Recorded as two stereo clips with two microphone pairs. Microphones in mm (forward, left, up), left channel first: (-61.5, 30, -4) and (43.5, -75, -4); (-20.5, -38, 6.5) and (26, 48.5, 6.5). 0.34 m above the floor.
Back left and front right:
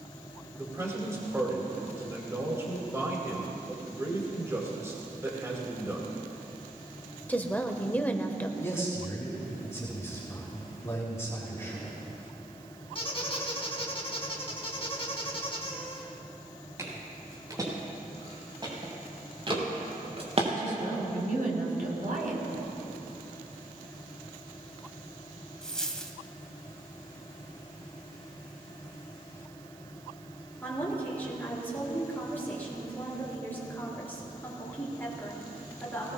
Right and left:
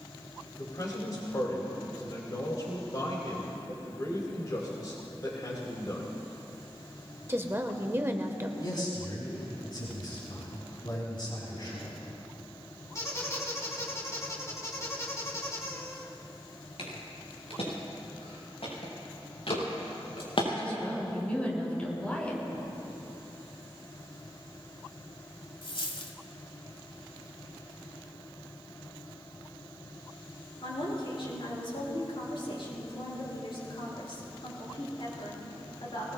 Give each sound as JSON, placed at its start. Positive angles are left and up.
{"t": 0.6, "sound": "a man speaking", "azimuth_deg": -105, "distance_m": 2.0}
{"t": 7.3, "sound": "a woman speaking", "azimuth_deg": 70, "distance_m": 0.9}
{"t": 8.6, "sound": "a man speaking", "azimuth_deg": -155, "distance_m": 3.0}
{"t": 12.9, "sound": "a squeak", "azimuth_deg": -175, "distance_m": 2.0}
{"t": 16.8, "sound": "footsteps", "azimuth_deg": -115, "distance_m": 6.0}
{"t": 20.6, "sound": "a woman speaking", "azimuth_deg": -40, "distance_m": 4.0}
{"t": 25.6, "sound": "a dropped coin", "azimuth_deg": -140, "distance_m": 1.0}
{"t": 30.6, "sound": "a woman speaking", "azimuth_deg": -145, "distance_m": 4.5}